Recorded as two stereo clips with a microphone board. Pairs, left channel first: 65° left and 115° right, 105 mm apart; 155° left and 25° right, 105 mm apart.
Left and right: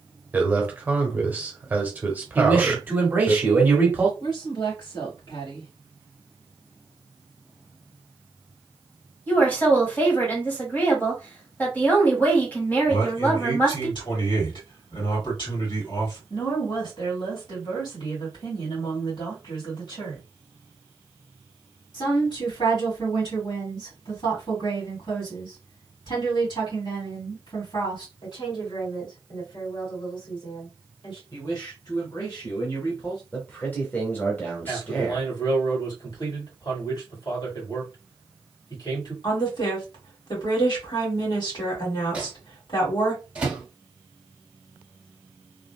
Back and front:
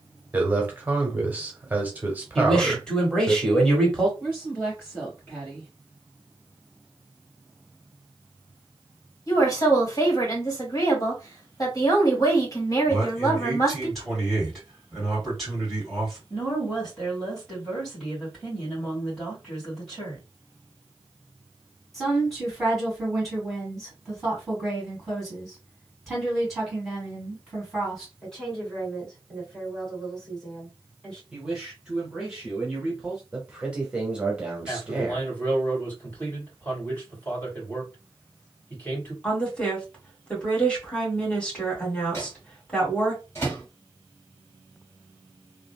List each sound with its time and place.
0.3 s a man speaking: 70° right, 1.0 m
2.4 s a man speaking: 130° right, 1.2 m
4.2 s a woman speaking: 95° left, 1.8 m
9.3 s a woman speaking: 130° left, 1.7 m
12.9 s a man speaking: 70° left, 2.5 m
16.3 s a woman speaking: 75° left, 2 m
21.9 s a woman speaking: 70° left, 2.5 m
28.2 s a woman speaking: 75° left, 2 m
31.3 s a man speaking: 60° left, 1.2 m
33.3 s a man speaking: 35° left, 1.0 m
34.7 s a man speaking: 90° left, 2 m
39.2 s a woman speaking: 80° left, 1.6 m
42.1 s a microwave: 175° right, 1.2 m